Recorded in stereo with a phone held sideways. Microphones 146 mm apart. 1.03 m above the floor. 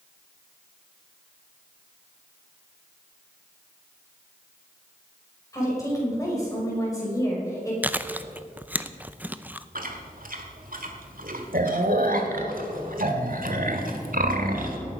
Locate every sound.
5.5 s a woman speaking: 25° left (ahead or behind), 6 m
7.8 s chewing: 10° right (ahead or behind), 0.5 m
9.8 s chewing: 75° right (ahead or behind), 1.6 m